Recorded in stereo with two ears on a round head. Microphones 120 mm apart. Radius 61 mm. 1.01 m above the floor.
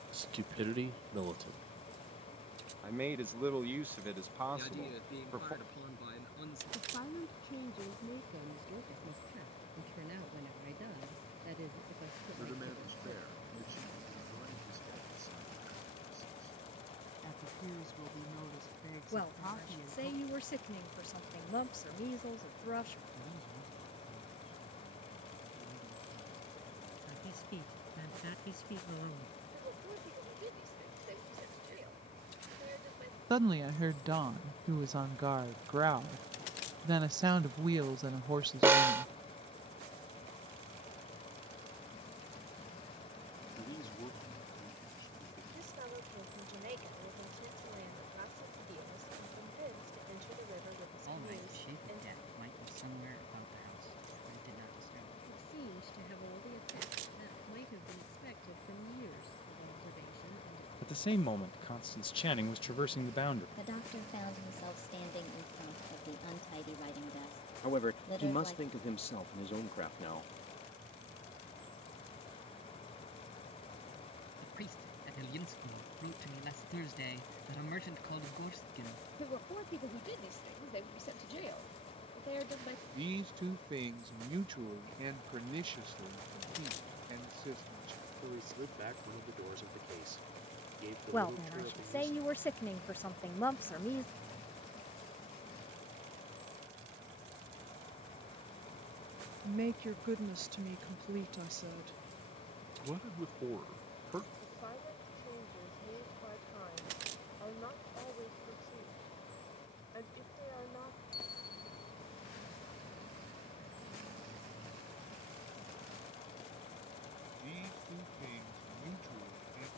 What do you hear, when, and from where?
0.1 s a man speaking: 40° right (ahead or behind)
2.8 s a man speaking: 15° right (ahead or behind)
4.5 s a man speaking: 85° left
6.7 s a woman speaking: 30° left (ahead or behind)
8.3 s a woman speaking: 65° right (ahead or behind)
12.4 s a man speaking: 25° right (ahead or behind)
17.2 s a woman speaking: 25° left (ahead or behind)
19.1 s a woman speaking: 70° left (ahead or behind)
23.1 s a man speaking: 40° left (ahead or behind)
27.1 s a man speaking: 65° left (ahead or behind)
29.5 s a woman speaking: 65° right (ahead or behind)
33.3 s a woman speaking: 30° right (ahead or behind)
38.6 s a snare drum: 20° right (ahead or behind)
43.6 s a man speaking: 35° left (ahead or behind)
45.5 s a woman speaking: 60° right (ahead or behind)
51.0 s a man speaking: 75° right (ahead or behind)
55.3 s a woman speaking: 85° left
60.8 s a man speaking: 40° left (ahead or behind)
63.6 s a woman speaking: 40° left (ahead or behind)
67.6 s a man speaking: 45° left (ahead or behind)
74.4 s a man speaking: 85° left
79.2 s a woman speaking: 45° left (ahead or behind)
82.9 s a man speaking: 35° right (ahead or behind)
88.2 s a man speaking: 65° right (ahead or behind)
91.1 s a woman speaking: 15° left (ahead or behind)
99.4 s a woman speaking: 75° right (ahead or behind)
102.8 s a man speaking: 15° right (ahead or behind)
104.4 s a woman speaking: 25° left (ahead or behind)
111.1 s a bicycle bell: 30° left (ahead or behind)
117.4 s a man speaking: 60° right (ahead or behind)